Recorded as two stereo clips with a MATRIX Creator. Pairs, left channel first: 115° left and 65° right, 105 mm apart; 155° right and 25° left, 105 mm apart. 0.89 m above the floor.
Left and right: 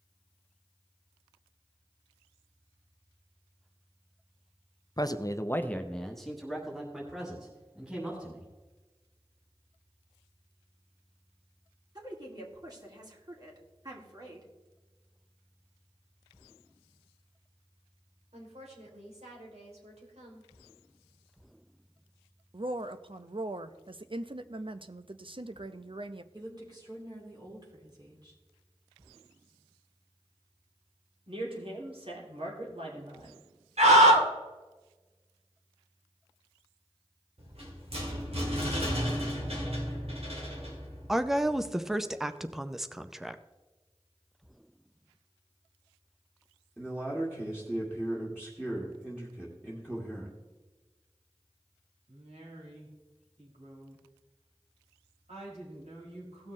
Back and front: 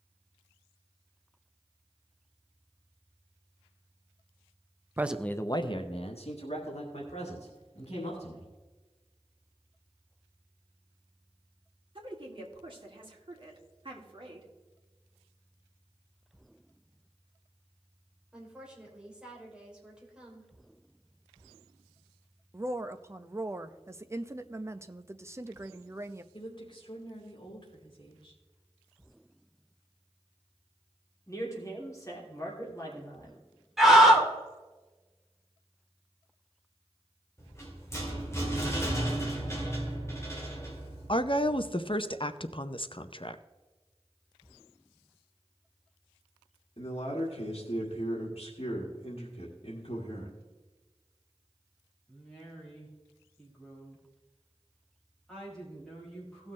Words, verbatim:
Presently, the white-haired man seemed to recollect my presence and came up to me. Somebody gave me a push that has hurted. I'm afraid. Unfortunately, Saturdays were to come. Roar upon roar as the infinite momentum of the disintegrating uranium. He looked extraordinarily old for his age. Near to him sat Margaret Leidenbach. No! Argyle was the first to act upon this contract. In the latter case, they appear obscure, intricate, incoherent. Mary, he groaned, I didn't know you could.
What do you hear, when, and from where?
5.0 s a man speaking: 85° left, 0.6 m; by 8.5 s 150° right, 3.5 m
11.9 s a woman speaking: 15° right, 2.5 m
18.3 s a woman speaking: 60° right, 3 m
22.5 s a woman speaking: 40° right, 0.6 m
26.3 s a woman speaking: 115° right, 3 m
31.3 s a man speaking: 100° right, 2.5 m
33.8 s a scream: 65° right, 2.5 m
37.4 s a rattle: 95° right, 2.5 m
41.1 s a woman speaking: 155° right, 0.6 m
46.8 s a man speaking: 150° right, 2 m
52.1 s a woman speaking: 75° right, 4.5 m